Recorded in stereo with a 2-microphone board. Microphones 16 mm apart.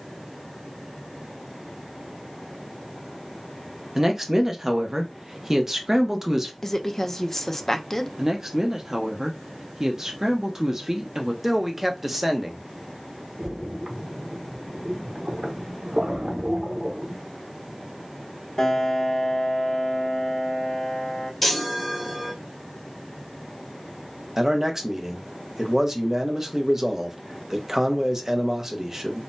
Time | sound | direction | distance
4.0 | a woman speaking | 25° right (ahead or behind) | 0.7 m
6.6 | a woman speaking | 20° left (ahead or behind) | 0.5 m
8.2 | a woman speaking | 30° right (ahead or behind) | 0.5 m
11.4 | a man speaking | 10° right (ahead or behind) | 0.7 m
13.4 | a splash | 75° right (ahead or behind) | 0.8 m
18.6 | a piano | 25° left (ahead or behind) | 1.0 m
21.4 | a chime | centre (ahead or behind) | 0.7 m
24.4 | a man speaking | 25° right (ahead or behind) | 0.7 m